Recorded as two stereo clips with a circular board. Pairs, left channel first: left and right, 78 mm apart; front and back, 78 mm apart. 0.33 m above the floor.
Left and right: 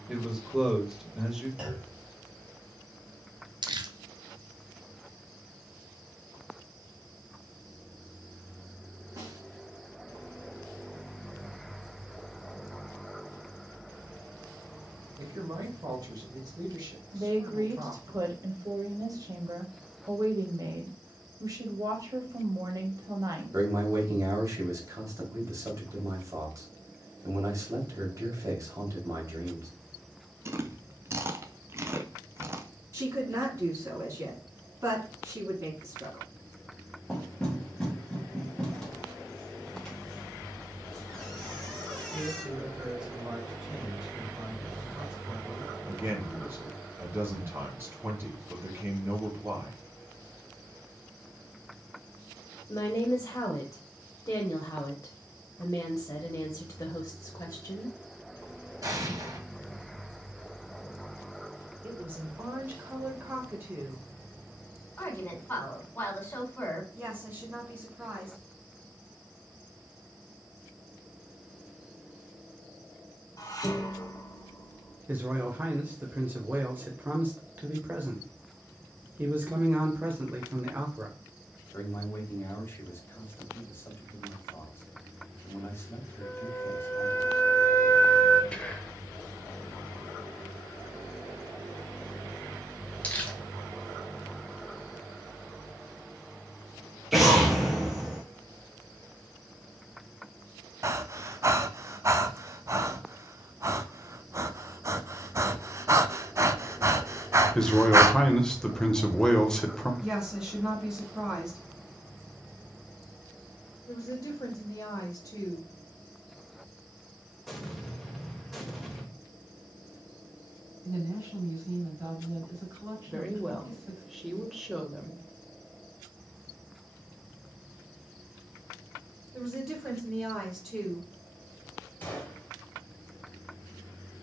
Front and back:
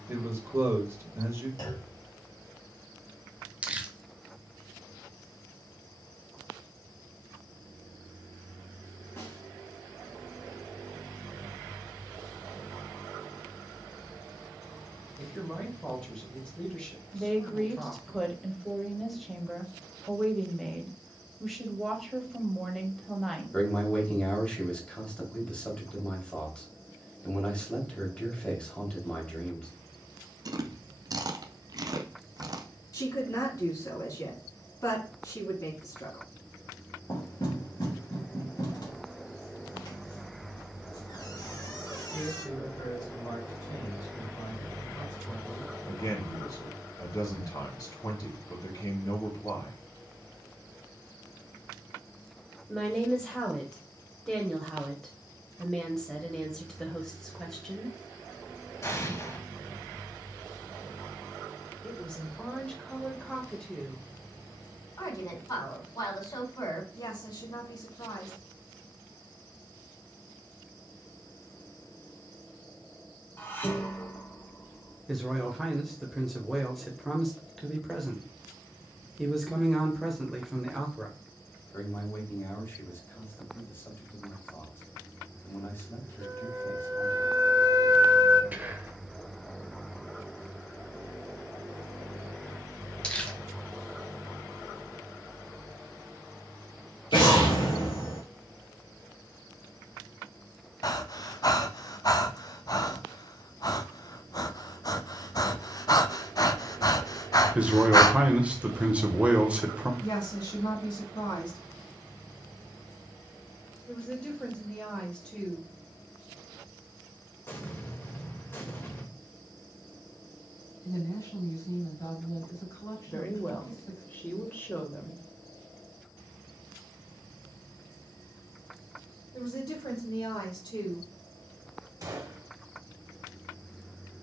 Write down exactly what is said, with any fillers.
It was closed, as you heard. If your mind falters against leadership, They agreed to put in Florina's chamber a waiting maid who should watch her from morning till night. During my waking hours, she was constantly the subject of my thoughts, and when I slept, her dear face haunted my dreams. She could not do so as yet, but she would make the struggle. If it occurs a marked change in climate, consequently. Again he whistled, a dozen times, twenty, but there came no reply. My name is Howard, Daniel Howard, a man said in answer to the host's question. It was an orange-colored cockatoo. Argument followed, while the chauffeur... Yes, I should not be surprised. His Royal Highness, the Prince of Wales, had promised to be present. He was coming on presently from the opera. During my waking hours, she was constantly the subject of my thoughts, and when I slept, her dear face haunted me. His Royal Highness, the Prince of Wales, had promised... Yes, I should not be surprised. There was a difference in the eyes, too. In the National Museum in Dublin is a collection Very of well. twenty-six... She would show them. There was a difference in the eyes, too.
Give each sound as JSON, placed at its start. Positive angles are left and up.
{"t": 0.1, "sound": "a man speaking", "azimuth_deg": -170, "distance_m": 1.4}
{"t": 1.6, "sound": "a clunk", "azimuth_deg": -15, "distance_m": 2.0}
{"t": 3.6, "sound": "crumpling", "azimuth_deg": -105, "distance_m": 0.8}
{"t": 9.2, "sound": "a snare drum", "azimuth_deg": -55, "distance_m": 2.5}
{"t": 15.2, "sound": "a man speaking", "azimuth_deg": -75, "distance_m": 1.9}
{"t": 17.1, "sound": "a woman speaking", "azimuth_deg": -90, "distance_m": 1.5}
{"t": 23.5, "sound": "a man speaking", "azimuth_deg": -75, "distance_m": 2.0}
{"t": 30.4, "sound": "chewing", "azimuth_deg": -145, "distance_m": 0.7}
{"t": 32.9, "sound": "a woman speaking", "azimuth_deg": -40, "distance_m": 3.0}
{"t": 37.1, "sound": "knocking", "azimuth_deg": 10, "distance_m": 2.5}
{"t": 42.1, "sound": "a man speaking", "azimuth_deg": -15, "distance_m": 2.5}
{"t": 45.9, "sound": "a man speaking", "azimuth_deg": -30, "distance_m": 2.5}
{"t": 52.7, "sound": "a woman speaking", "azimuth_deg": 85, "distance_m": 1.2}
{"t": 58.8, "sound": "an explosion", "azimuth_deg": -50, "distance_m": 3.5}
{"t": 61.8, "sound": "a woman speaking", "azimuth_deg": -65, "distance_m": 1.2}
{"t": 65.0, "sound": "a woman speaking", "azimuth_deg": 30, "distance_m": 2.5}
{"t": 66.9, "sound": "a woman speaking", "azimuth_deg": -30, "distance_m": 2.5}
{"t": 73.4, "sound": "dishes clattering", "azimuth_deg": 60, "distance_m": 1.2}
{"t": 75.1, "sound": "a man speaking", "azimuth_deg": -85, "distance_m": 0.9}
{"t": 81.7, "sound": "a man speaking", "azimuth_deg": 45, "distance_m": 2.0}
{"t": 86.2, "sound": "a flute", "azimuth_deg": 145, "distance_m": 0.8}
{"t": 88.5, "sound": "whispering", "azimuth_deg": 145, "distance_m": 1.0}
{"t": 93.0, "sound": "crumpling", "azimuth_deg": 50, "distance_m": 1.1}
{"t": 97.1, "sound": "an explosion", "azimuth_deg": 0, "distance_m": 2.0}
{"t": 100.8, "sound": "breathing", "azimuth_deg": -40, "distance_m": 0.5}
{"t": 107.5, "sound": "a man speaking", "azimuth_deg": 155, "distance_m": 1.1}
{"t": 110.0, "sound": "a woman speaking", "azimuth_deg": -10, "distance_m": 3.0}
{"t": 113.9, "sound": "a woman speaking", "azimuth_deg": 75, "distance_m": 1.8}
{"t": 117.5, "sound": "an explosion", "azimuth_deg": 0, "distance_m": 1.4}
{"t": 120.8, "sound": "a woman speaking", "azimuth_deg": -40, "distance_m": 3.5}
{"t": 123.1, "sound": "a woman speaking", "azimuth_deg": -5, "distance_m": 1.2}
{"t": 129.3, "sound": "a woman speaking", "azimuth_deg": 0, "distance_m": 3.0}
{"t": 132.0, "sound": "a gunshot", "azimuth_deg": 150, "distance_m": 1.6}